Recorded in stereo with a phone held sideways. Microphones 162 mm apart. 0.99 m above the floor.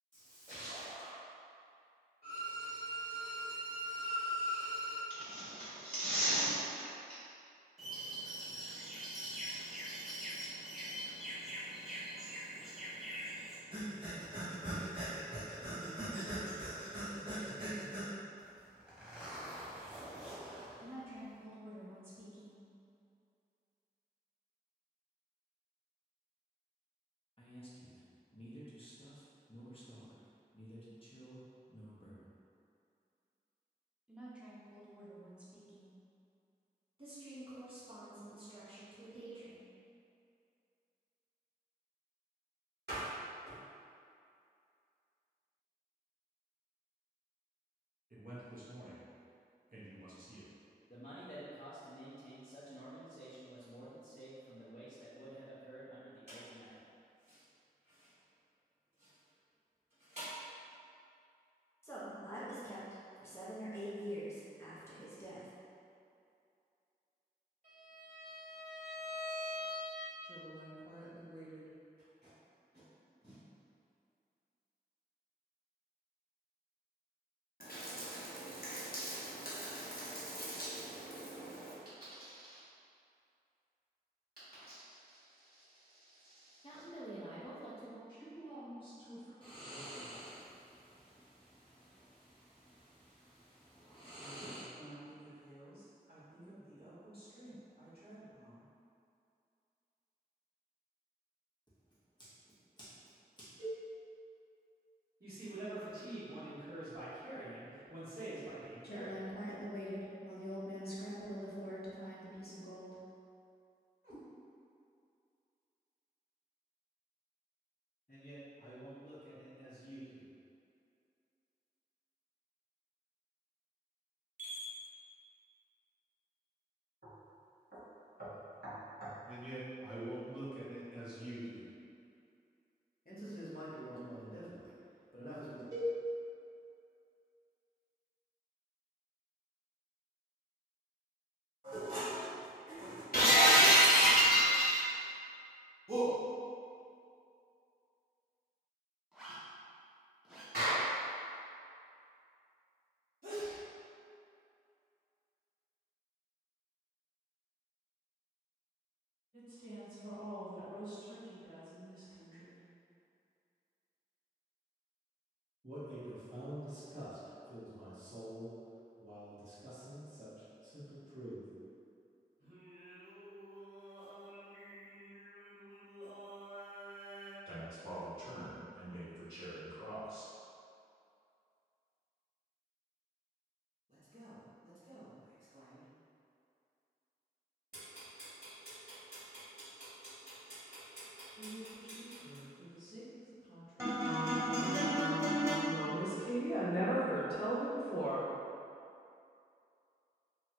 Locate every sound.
0.1 s a splash: 50° left (ahead or behind), 1.2 m
2.2 s a violin: 75° right (ahead or behind), 1.3 m
5.1 s tearing paper: 10° left (ahead or behind), 0.9 m
7.8 s a bird: centre (ahead or behind), 0.7 m
13.7 s breathing: 30° right (ahead or behind), 0.8 m
18.4 s a zipper: 5° right (ahead or behind), 0.8 m
20.8 s a woman speaking: 15° right (ahead or behind), 0.7 m
27.4 s a man speaking: 35° left (ahead or behind), 0.6 m
34.1 s a woman speaking: 5° right (ahead or behind), 0.5 m
37.0 s a woman speaking: 35° right (ahead or behind), 1.0 m
42.9 s a door slam: 85° right, 1.4 m
48.1 s a man speaking: 60° right (ahead or behind), 0.8 m
50.9 s a man speaking: 50° left (ahead or behind), 0.6 m
56.3 s a squeak: 50° right (ahead or behind), 1.8 m
61.8 s a woman speaking: 15° left (ahead or behind), 0.8 m
67.6 s a violin: 55° right (ahead or behind), 1.3 m
70.2 s a woman speaking: 30° right (ahead or behind), 0.7 m
72.0 s tape being pulled: 70° right (ahead or behind), 1.8 m
77.6 s dripping: 65° left (ahead or behind), 0.7 m
81.8 s a dropped coin: 70° right (ahead or behind), 1.3 m
86.6 s a woman speaking: 35° left (ahead or behind), 0.7 m
88.1 s a woman speaking: 30° left (ahead or behind), 1.3 m
89.4 s snoring: 30° left (ahead or behind), 0.6 m
94.7 s a woman speaking: 75° right (ahead or behind), 1.5 m
101.7 s scissors: 25° left (ahead or behind), 0.8 m
103.6 s a cowbell: 65° right (ahead or behind), 1.8 m
105.2 s a man speaking: 65° right (ahead or behind), 1.5 m
108.8 s a woman speaking: 75° left (ahead or behind), 0.6 m
114.0 s a cat meowing: 65° right (ahead or behind), 1.9 m
118.1 s a man speaking: 55° left (ahead or behind), 0.7 m
124.4 s a chime: 55° right (ahead or behind), 0.7 m
127.0 s knocking: 65° right (ahead or behind), 1.0 m
129.3 s a man speaking: 5° right (ahead or behind), 0.8 m
133.1 s a man speaking: 60° left (ahead or behind), 0.8 m
135.7 s a cowbell: 25° right (ahead or behind), 0.9 m
141.6 s dishes clattering: 55° right (ahead or behind), 1.7 m
143.1 s breaking glass: 65° left (ahead or behind), 0.7 m
145.9 s a shout: 40° right (ahead or behind), 0.9 m
149.1 s a zipper: 5° right (ahead or behind), 0.7 m
150.5 s a clap: 70° right (ahead or behind), 1.9 m
153.2 s a sneeze: 65° right (ahead or behind), 1.5 m
159.3 s a woman speaking: 60° right (ahead or behind), 1.6 m
165.6 s a man speaking: 50° right (ahead or behind), 1.2 m
172.4 s singing: 90° right, 1.6 m
177.4 s a man speaking: 70° right (ahead or behind), 1.4 m
183.9 s a man speaking: 50° right (ahead or behind), 1.6 m
187.7 s ticking: 65° right (ahead or behind), 1.8 m
191.4 s a woman speaking: 35° right (ahead or behind), 1.4 m
193.8 s a guitar: 15° right (ahead or behind), 0.7 m
195.6 s a woman speaking: 75° left (ahead or behind), 0.9 m